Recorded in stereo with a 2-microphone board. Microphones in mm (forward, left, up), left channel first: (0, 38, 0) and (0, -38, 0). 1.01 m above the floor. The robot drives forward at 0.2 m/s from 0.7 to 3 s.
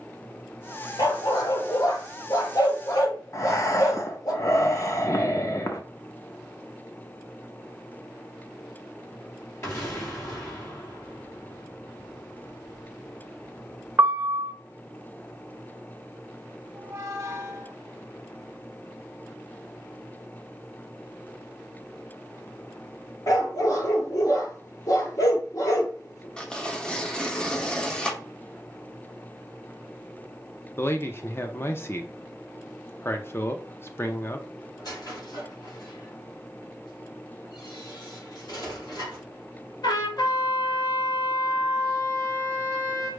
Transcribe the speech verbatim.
The lady can have my seat, cried Philip, springing up.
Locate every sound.
1.0 s a dog barking: 55° left (ahead or behind), 1.2 m; by 4.3 s 50° left (ahead or behind), 1.3 m
3.3 s breathing: 45° left (ahead or behind), 0.8 m
9.6 s an explosion: 45° left (ahead or behind), 2.5 m
14.0 s a piano: 30° right (ahead or behind), 0.7 m
16.7 s a squeak: 35° right (ahead or behind), 1.1 m
23.3 s a dog barking: 45° left (ahead or behind), 1.0 m
26.4 s tearing paper: 10° left (ahead or behind), 0.8 m
30.8 s a man speaking: 35° left (ahead or behind), 0.6 m
34.8 s a squeak: 60° left (ahead or behind), 3.5 m
39.8 s a trumpet: 65° left (ahead or behind), 1.5 m